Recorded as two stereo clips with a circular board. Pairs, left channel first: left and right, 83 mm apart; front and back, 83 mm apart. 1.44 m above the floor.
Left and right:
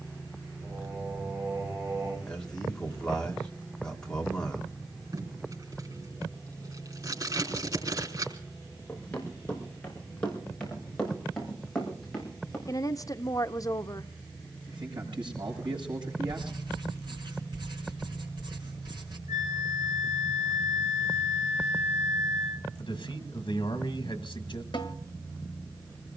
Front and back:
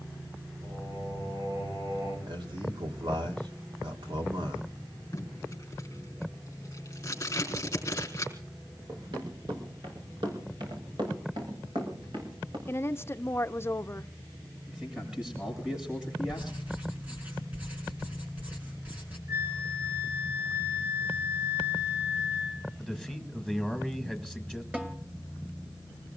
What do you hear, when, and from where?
0.6 s singing: 145° right, 9 m
2.3 s a man speaking: 170° left, 3 m
5.1 s tape being pulled: 55° right, 4 m
8.9 s running footsteps: 160° left, 6 m; by 12.6 s 175° left, 7.5 m
12.7 s a woman speaking: 55° left, 0.6 m
14.7 s a man speaking: 105° right, 6 m
16.3 s writing: 110° right, 5 m
19.3 s a flute: 120° right, 2.5 m
22.8 s a man speaking: 100° left, 1.6 m
24.7 s a snare drum: 105° left, 1.8 m